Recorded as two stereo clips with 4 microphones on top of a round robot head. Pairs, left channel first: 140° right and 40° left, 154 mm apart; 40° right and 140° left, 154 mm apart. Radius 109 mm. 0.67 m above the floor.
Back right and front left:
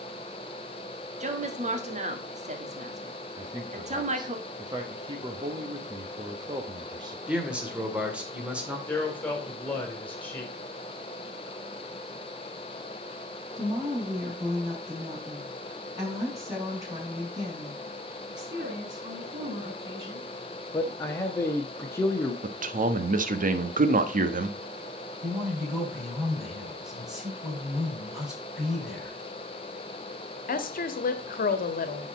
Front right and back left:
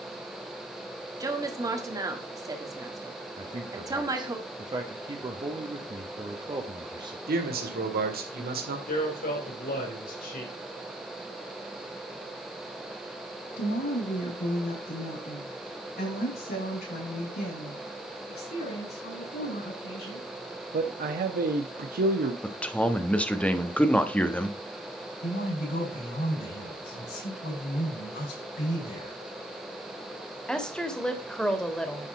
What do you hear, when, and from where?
1.2 s a woman speaking: 75° left, 1.8 m
3.4 s a man speaking: 90° left, 1.3 m
7.3 s a man speaking: 120° left, 2 m
8.9 s a man speaking: 60° right, 3 m
13.6 s a woman speaking: 30° right, 4.5 m
18.3 s a woman speaking: 25° right, 6 m
20.7 s a man speaking: 150° left, 1.0 m
22.4 s a man speaking: 40° left, 1.0 m
25.2 s a man speaking: 45° right, 5.5 m
30.5 s a woman speaking: 125° right, 1.4 m